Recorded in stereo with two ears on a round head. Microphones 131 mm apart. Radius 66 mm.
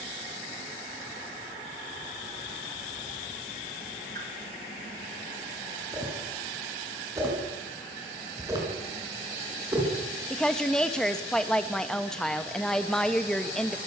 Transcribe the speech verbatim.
Because your nature is quite like my own, child, and I admire your independence.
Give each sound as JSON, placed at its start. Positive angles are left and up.
{"t": 4.1, "sound": "a whoosh", "side_deg": -65, "distance_m": 7.5}
{"t": 5.9, "sound": "a whoosh", "side_deg": -20, "distance_m": 9.5}
{"t": 10.3, "sound": "a woman speaking", "side_deg": 5, "distance_m": 1.7}